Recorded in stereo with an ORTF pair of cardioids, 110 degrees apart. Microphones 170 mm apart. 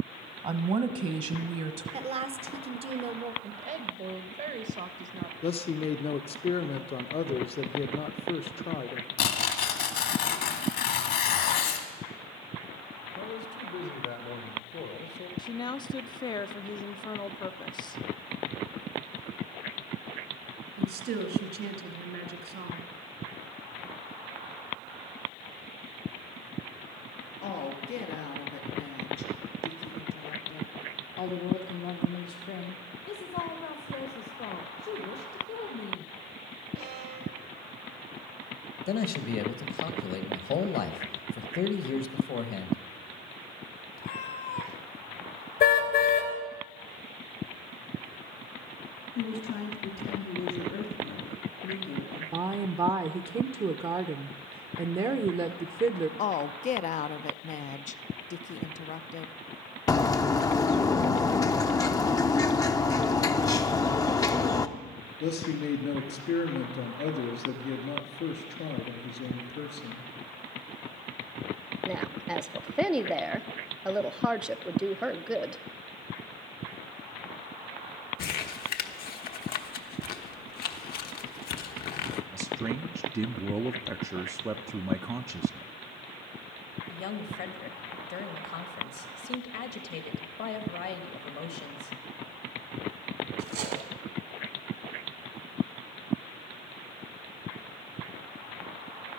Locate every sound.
0.4 s a woman speaking: 40° right, 1.2 m
1.9 s a woman speaking: 35° right, 0.8 m
3.4 s a woman speaking: 45° right, 1.0 m
5.4 s a man speaking: 35° left, 0.7 m
9.2 s tearing paper: 65° left, 1.9 m
13.2 s a man speaking: 70° left, 1.6 m
15.4 s a woman speaking: 25° left, 0.6 m
20.8 s a woman speaking: 65° right, 2 m
27.4 s a woman speaking: 70° left, 2.5 m
31.2 s a woman speaking: 65° left, 1.1 m
33.1 s a woman speaking: 60° left, 1.3 m
36.8 s a violin: 70° right, 1.8 m
38.9 s a man speaking: 55° left, 1.3 m
43.9 s a cat meowing: 65° left, 2 m
45.6 s a car horn: 70° left, 2.5 m
49.1 s a woman speaking: 65° left, 2 m
52.3 s a woman speaking: 30° right, 0.8 m
56.2 s a woman speaking: 45° left, 0.5 m
59.9 s a bird: 20° left, 0.7 m
65.2 s a man speaking: 70° left, 2.5 m
71.9 s a woman speaking: 5° right, 0.5 m
78.2 s crumpling: 60° left, 1.1 m
82.3 s a man speaking: 15° right, 0.5 m
86.9 s a woman speaking: 70° left, 1.8 m
93.4 s cutlery clinking: 70° right, 2 m